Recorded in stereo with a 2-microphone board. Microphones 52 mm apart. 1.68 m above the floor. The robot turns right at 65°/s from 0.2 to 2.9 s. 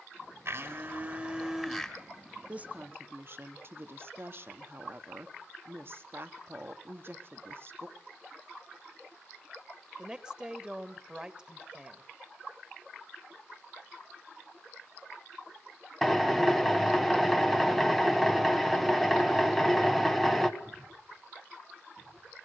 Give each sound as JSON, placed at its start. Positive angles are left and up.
{"t": 0.5, "sound": "a blender", "azimuth_deg": -90, "distance_m": 2.5}
{"t": 2.5, "sound": "a woman speaking", "side_deg": -20, "distance_m": 1.3}
{"t": 10.0, "sound": "a woman speaking", "side_deg": -15, "distance_m": 1.4}
{"t": 16.0, "sound": "a drill", "side_deg": 0, "distance_m": 1.4}
{"t": 20.6, "sound": "breathing", "side_deg": -55, "distance_m": 6.0}